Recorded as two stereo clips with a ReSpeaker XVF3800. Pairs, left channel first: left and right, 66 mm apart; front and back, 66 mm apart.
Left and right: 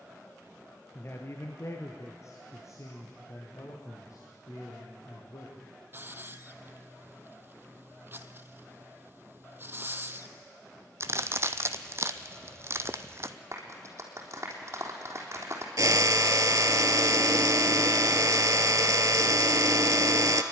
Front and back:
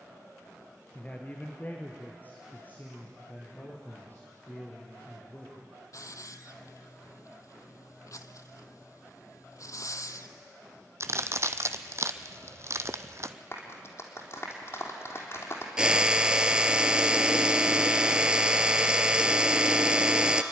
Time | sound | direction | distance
0.9 | a man speaking | 55° left | 1.6 m
5.9 | a hiss | 35° right | 0.8 m
11.0 | a crack | 135° right | 0.8 m
13.5 | a clap | 45° right | 3 m
15.8 | a drill | 105° right | 0.8 m